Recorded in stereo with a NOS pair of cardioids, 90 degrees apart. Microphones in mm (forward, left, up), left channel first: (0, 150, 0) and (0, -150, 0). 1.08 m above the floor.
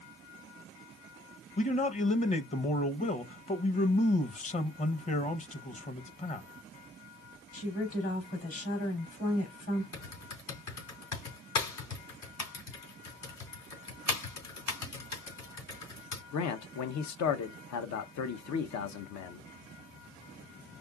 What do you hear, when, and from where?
1.6 s a man speaking: 25° left, 0.9 m
7.5 s a woman speaking: 55° left, 3 m
9.9 s typing on a keyboard: 70° left, 3 m
16.3 s a man speaking: 65° left, 0.8 m